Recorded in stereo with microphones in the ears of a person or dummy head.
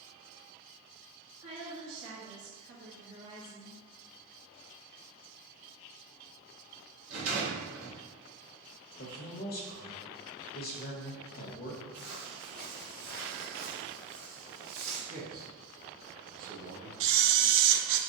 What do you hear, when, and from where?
1.4 s a woman speaking: 70° right (ahead or behind), 1.1 m; by 3.8 s 5° right (ahead or behind), 0.7 m
7.1 s a rattle: 45° right (ahead or behind), 1.8 m
9.0 s a man speaking: 45° left (ahead or behind), 0.8 m
11.9 s footsteps: 25° right (ahead or behind), 1.4 m; by 15.0 s 65° right (ahead or behind), 3 m
15.1 s a man speaking: 45° right (ahead or behind), 0.9 m
17.0 s a camera shutter: 70° right (ahead or behind), 0.6 m